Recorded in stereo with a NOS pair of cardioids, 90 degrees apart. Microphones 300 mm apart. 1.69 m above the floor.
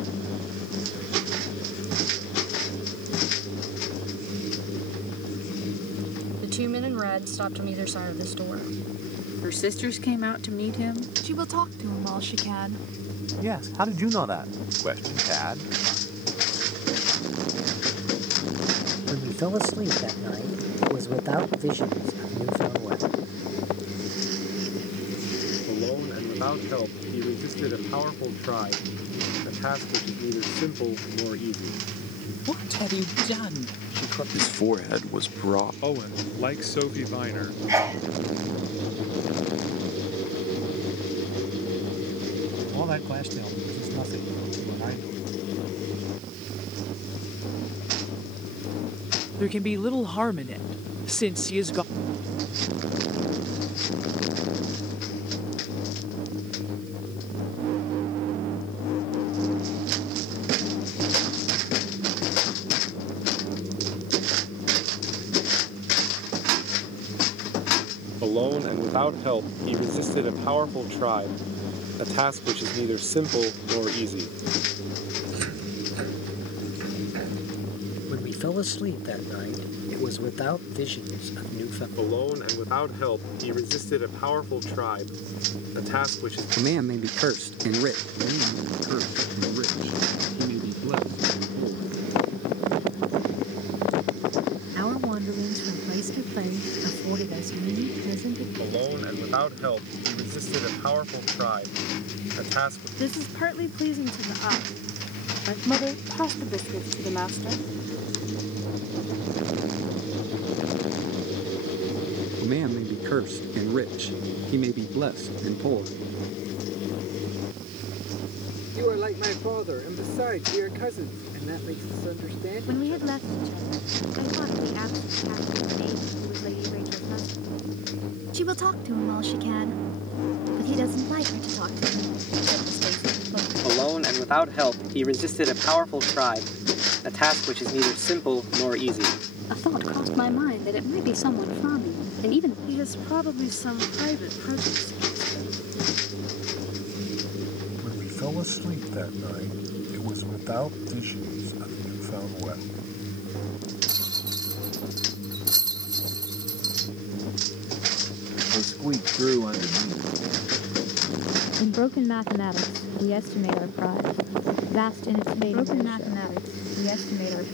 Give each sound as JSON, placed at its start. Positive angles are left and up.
{"t": 6.4, "sound": "a woman speaking", "azimuth_deg": -60}
{"t": 9.4, "sound": "a woman speaking", "azimuth_deg": 35}
{"t": 11.2, "sound": "a woman speaking", "azimuth_deg": -65}
{"t": 13.4, "sound": "a man speaking", "azimuth_deg": -10}
{"t": 19.1, "sound": "a man speaking", "azimuth_deg": -10}
{"t": 25.7, "sound": "a man speaking", "azimuth_deg": 50}
{"t": 32.5, "sound": "a man speaking", "azimuth_deg": 15}
{"t": 34.3, "sound": "a man speaking", "azimuth_deg": 40}
{"t": 35.8, "sound": "a man speaking", "azimuth_deg": 35}
{"t": 37.7, "sound": "a sneeze", "azimuth_deg": -10}
{"t": 42.6, "sound": "a man speaking", "azimuth_deg": -65}
{"t": 49.4, "sound": "a woman speaking", "azimuth_deg": 0}
{"t": 68.2, "sound": "a man speaking", "azimuth_deg": -20}
{"t": 75.2, "sound": "a cupboard door", "azimuth_deg": -55}
{"t": 78.1, "sound": "a man speaking", "azimuth_deg": 45}
{"t": 82.0, "sound": "a man speaking", "azimuth_deg": 55}
{"t": 86.6, "sound": "a man speaking", "azimuth_deg": -40}
{"t": 88.2, "sound": "a man speaking", "azimuth_deg": -70}
{"t": 94.8, "sound": "a woman speaking", "azimuth_deg": -40}
{"t": 98.6, "sound": "a man speaking", "azimuth_deg": -50}
{"t": 103.0, "sound": "a woman speaking", "azimuth_deg": 45}
{"t": 105.7, "sound": "a woman speaking", "azimuth_deg": 5}
{"t": 112.4, "sound": "a man speaking", "azimuth_deg": -50}
{"t": 118.8, "sound": "a man speaking", "azimuth_deg": -35}
{"t": 122.7, "sound": "a woman speaking", "azimuth_deg": 50}
{"t": 128.3, "sound": "a woman speaking", "azimuth_deg": -40}
{"t": 133.6, "sound": "a man speaking", "azimuth_deg": 5}
{"t": 139.5, "sound": "a woman speaking", "azimuth_deg": 60}
{"t": 142.7, "sound": "a woman speaking", "azimuth_deg": 50}
{"t": 147.8, "sound": "a man speaking", "azimuth_deg": -10}
{"t": 153.9, "sound": "a rattle", "azimuth_deg": -15}
{"t": 158.5, "sound": "a man speaking", "azimuth_deg": -15}
{"t": 161.6, "sound": "a woman speaking", "azimuth_deg": 45}
{"t": 165.3, "sound": "a woman speaking", "azimuth_deg": 45}